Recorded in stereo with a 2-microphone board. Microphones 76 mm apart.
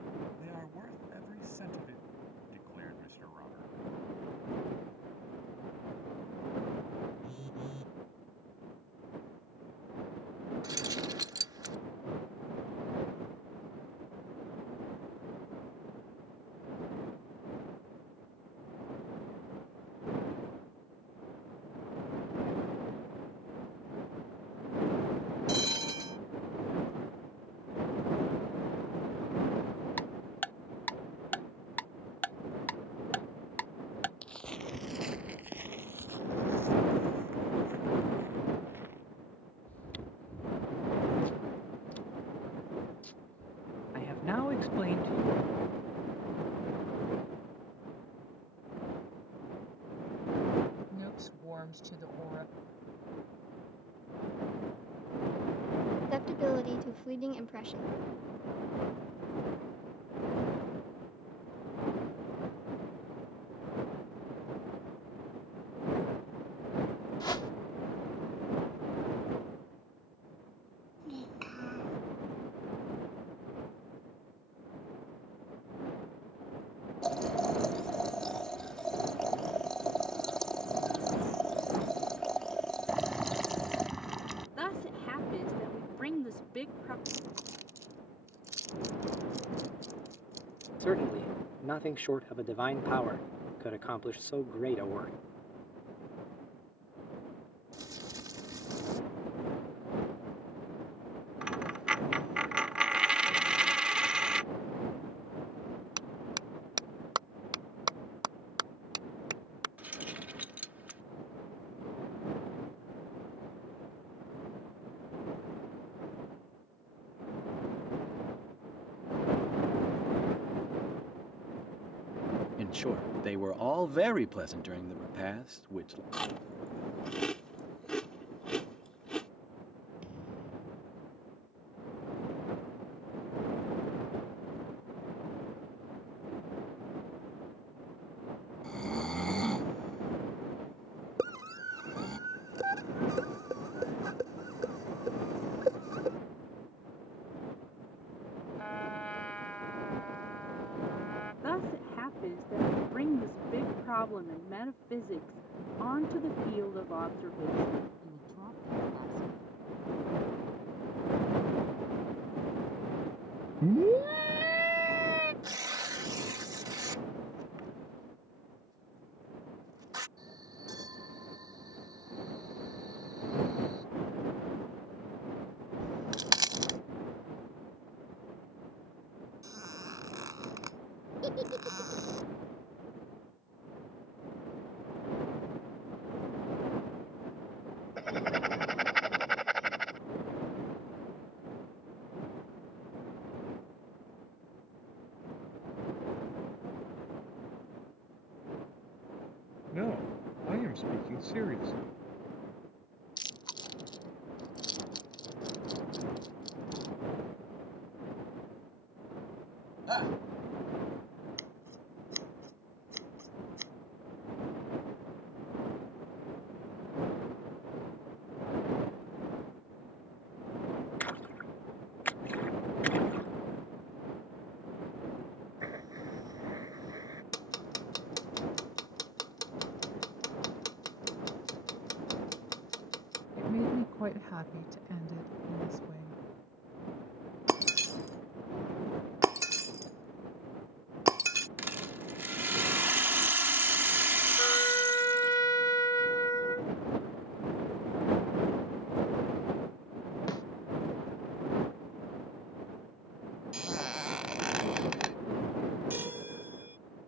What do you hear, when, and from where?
0.4 s a man speaking: 35° right (ahead or behind)
7.2 s a phone buzzing: 5° right (ahead or behind)
10.6 s keys jangling: 60° right (ahead or behind)
25.5 s a bell: 60° right (ahead or behind)
30.0 s ticking: 25° left (ahead or behind)
34.2 s footsteps: 15° left (ahead or behind); by 39.0 s 30° right (ahead or behind)
39.7 s chewing: 25° left (ahead or behind)
43.9 s a man speaking: 25° left (ahead or behind)
50.9 s a woman speaking: 55° right (ahead or behind)
56.1 s a woman speaking: 10° right (ahead or behind)
67.2 s a whoosh: 70° left (ahead or behind)
71.0 s a child speaking: centre (ahead or behind)
77.0 s boiling: 10° left (ahead or behind)
82.9 s boiling: 5° right (ahead or behind)
84.6 s a woman speaking: 15° left (ahead or behind)
87.0 s chewing: 40° right (ahead or behind)
90.8 s a man speaking: 25° left (ahead or behind)
97.7 s crumpling: 60° right (ahead or behind)
101.4 s a dropped coin: 10° right (ahead or behind)
106.0 s a clap: 75° right (ahead or behind)
109.8 s keys jangling: 25° right (ahead or behind)
122.6 s a man speaking: 10° right (ahead or behind)
126.1 s chewing: 10° left (ahead or behind)
130.0 s a thud: 20° right (ahead or behind)
138.6 s snoring: 10° left (ahead or behind)
141.2 s a scream: 60° right (ahead or behind)
148.6 s a trumpet: 15° left (ahead or behind)
151.4 s a woman speaking: 30° left (ahead or behind)
158.0 s a woman speaking: 85° right
163.6 s a scream: 45° right (ahead or behind)
165.4 s tearing paper: 60° right (ahead or behind)
170.2 s a bell: 60° right (ahead or behind)
175.8 s a crack: 75° right (ahead or behind)
179.4 s a squeak: 50° right (ahead or behind)
181.2 s a giggle: 60° right (ahead or behind)
188.0 s writing: centre (ahead or behind)
199.7 s a man speaking: 10° right (ahead or behind)
203.2 s chewing: 85° left
209.9 s a shout: 75° right (ahead or behind)
211.4 s scissors: 35° right (ahead or behind)
221.0 s a splash: 25° left (ahead or behind)
225.6 s writing: 60° right (ahead or behind)
227.3 s ticking: 60° left (ahead or behind)
233.4 s a woman speaking: 45° right (ahead or behind)
237.5 s breaking glass: 40° right (ahead or behind)
241.6 s a rattle: 30° right (ahead or behind)
244.4 s a trumpet: 55° left (ahead or behind)
250.3 s a snare drum: 65° left (ahead or behind)
253.5 s a squeak: 10° right (ahead or behind)
255.9 s a chime: 30° right (ahead or behind)